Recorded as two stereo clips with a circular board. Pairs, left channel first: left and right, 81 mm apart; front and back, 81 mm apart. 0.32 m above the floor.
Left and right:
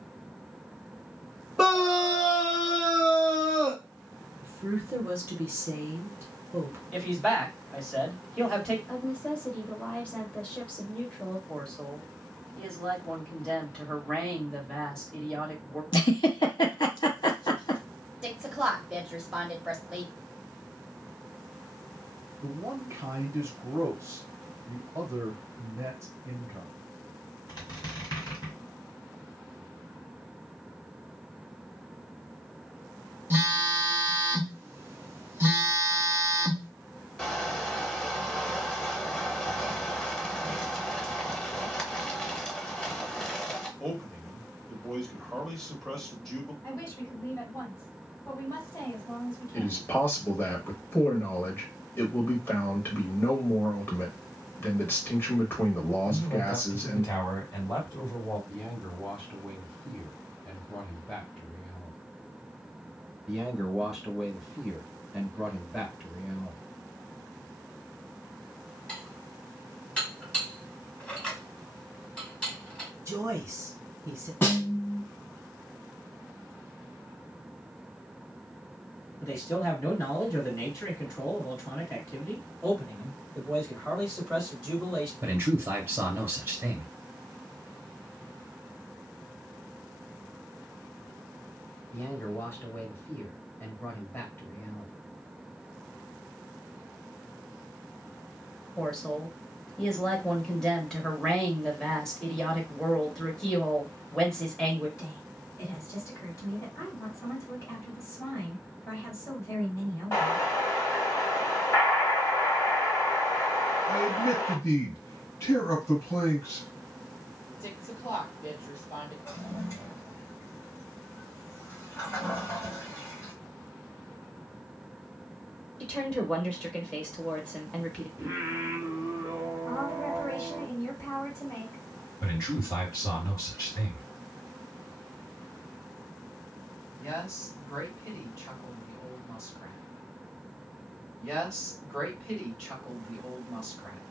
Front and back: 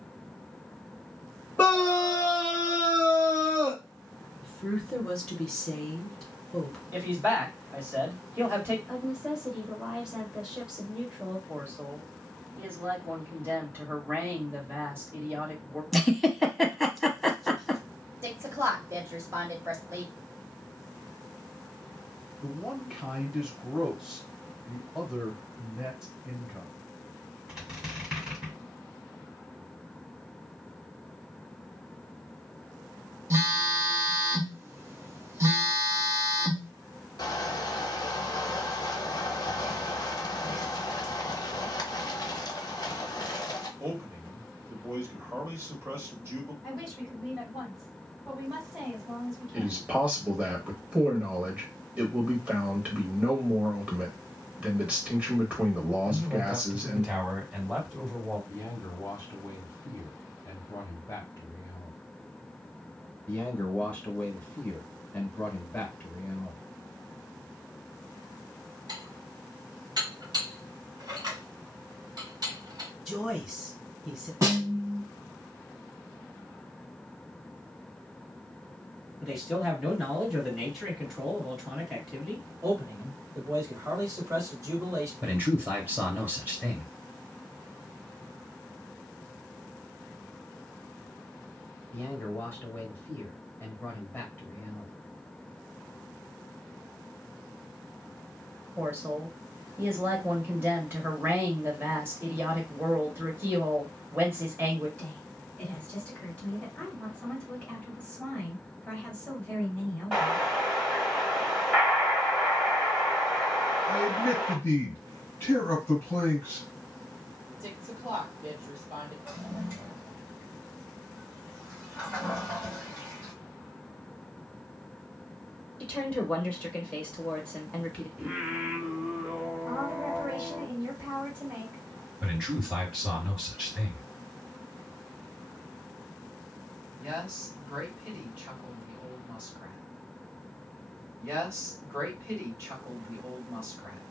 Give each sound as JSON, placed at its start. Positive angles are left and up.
{"t": 1.6, "sound": "a scream", "azimuth_deg": -20, "distance_m": 1.1}
{"t": 4.4, "sound": "a woman speaking", "azimuth_deg": -75, "distance_m": 1.2}
{"t": 6.9, "sound": "a man speaking", "azimuth_deg": 170, "distance_m": 1.6}
{"t": 8.9, "sound": "a woman speaking", "azimuth_deg": 120, "distance_m": 0.8}
{"t": 11.5, "sound": "a woman speaking", "azimuth_deg": 160, "distance_m": 1.5}
{"t": 15.9, "sound": "a giggle", "azimuth_deg": 90, "distance_m": 0.6}
{"t": 18.2, "sound": "a woman speaking", "azimuth_deg": -165, "distance_m": 1.0}
{"t": 22.4, "sound": "a man speaking", "azimuth_deg": -100, "distance_m": 1.1}
{"t": 27.5, "sound": "a squeak", "azimuth_deg": 100, "distance_m": 1.7}
{"t": 33.3, "sound": "a phone buzzing", "azimuth_deg": -140, "distance_m": 0.6}
{"t": 37.2, "sound": "crushing", "azimuth_deg": 10, "distance_m": 0.6}
{"t": 43.8, "sound": "a man speaking", "azimuth_deg": 170, "distance_m": 1.0}
{"t": 46.6, "sound": "a woman speaking", "azimuth_deg": 115, "distance_m": 1.9}
{"t": 49.5, "sound": "a man speaking", "azimuth_deg": 120, "distance_m": 1.0}
{"t": 56.0, "sound": "a man speaking", "azimuth_deg": 110, "distance_m": 1.7}
{"t": 58.5, "sound": "a man speaking", "azimuth_deg": 30, "distance_m": 1.1}
{"t": 63.3, "sound": "a man speaking", "azimuth_deg": -25, "distance_m": 0.8}
{"t": 68.9, "sound": "dishes clattering", "azimuth_deg": 165, "distance_m": 1.4}
{"t": 73.0, "sound": "a man speaking", "azimuth_deg": -95, "distance_m": 1.6}
{"t": 74.4, "sound": "a snare drum", "azimuth_deg": 145, "distance_m": 1.0}
{"t": 79.2, "sound": "a man speaking", "azimuth_deg": 95, "distance_m": 1.8}
{"t": 82.6, "sound": "a man speaking", "azimuth_deg": -170, "distance_m": 1.2}
{"t": 85.2, "sound": "a man speaking", "azimuth_deg": -135, "distance_m": 1.2}
{"t": 91.9, "sound": "a man speaking", "azimuth_deg": 50, "distance_m": 1.0}
{"t": 98.8, "sound": "a woman speaking", "azimuth_deg": 165, "distance_m": 1.0}
{"t": 105.0, "sound": "a woman speaking", "azimuth_deg": 70, "distance_m": 1.6}
{"t": 110.1, "sound": "an explosion", "azimuth_deg": 90, "distance_m": 1.6}
{"t": 113.9, "sound": "a man speaking", "azimuth_deg": 55, "distance_m": 1.4}
{"t": 117.6, "sound": "a woman speaking", "azimuth_deg": 130, "distance_m": 1.7}
{"t": 119.2, "sound": "a toilet flushing", "azimuth_deg": 125, "distance_m": 1.7}
{"t": 125.8, "sound": "a woman speaking", "azimuth_deg": 35, "distance_m": 0.9}
{"t": 128.2, "sound": "singing", "azimuth_deg": -110, "distance_m": 0.8}
{"t": 129.7, "sound": "a woman speaking", "azimuth_deg": 120, "distance_m": 1.7}
{"t": 132.2, "sound": "a man speaking", "azimuth_deg": 115, "distance_m": 1.9}
{"t": 137.0, "sound": "a woman speaking", "azimuth_deg": 115, "distance_m": 1.8}
{"t": 141.2, "sound": "a woman speaking", "azimuth_deg": 165, "distance_m": 1.7}